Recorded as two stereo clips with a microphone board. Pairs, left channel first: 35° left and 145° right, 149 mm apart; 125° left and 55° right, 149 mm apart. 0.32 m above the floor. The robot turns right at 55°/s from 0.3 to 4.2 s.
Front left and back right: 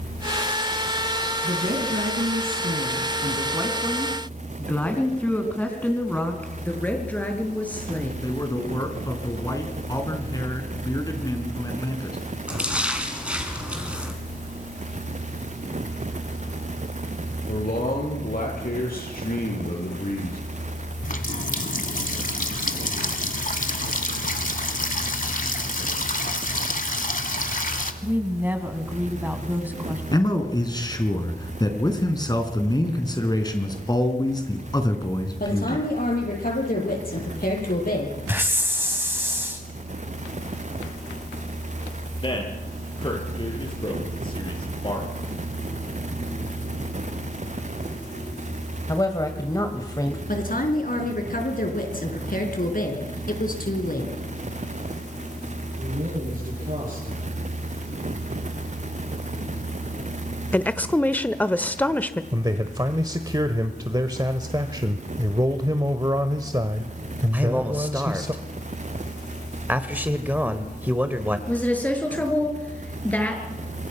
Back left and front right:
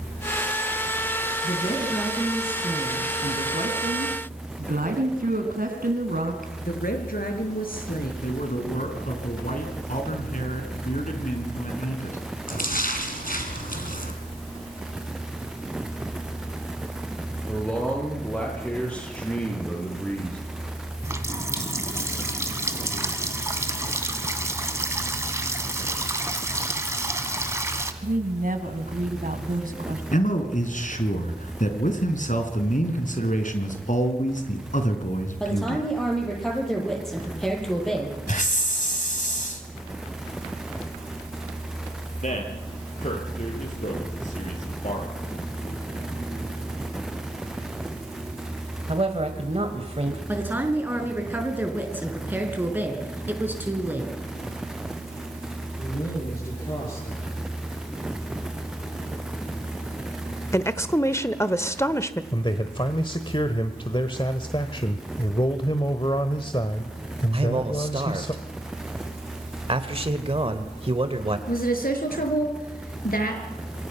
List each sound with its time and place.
1.4 s a woman speaking: 165° left, 3.5 m; by 6.5 s 45° right, 3.5 m
6.6 s a woman speaking: 115° left, 5 m
8.2 s a man speaking: 100° left, 4.5 m
12.5 s a splash: 135° left, 3.5 m
17.5 s a man speaking: 45° left, 8.5 m
21.0 s a running tap: 15° left, 1.7 m
28.0 s a woman speaking: 70° right, 3 m
30.1 s a man speaking: 95° left, 3.5 m
35.4 s a woman speaking: 35° left, 8.5 m
38.3 s a hiss: 140° left, 3 m
42.2 s a man speaking: 90° left, 8 m
48.9 s a woman speaking: 25° right, 2.0 m
50.3 s a woman speaking: 20° left, 5 m
55.8 s a man speaking: straight behind, 8 m
60.5 s a woman speaking: 95° left, 1.0 m
62.3 s a man speaking: 165° left, 1.3 m
67.3 s a man speaking: 75° right, 1.6 m
71.5 s a woman speaking: 115° left, 5.5 m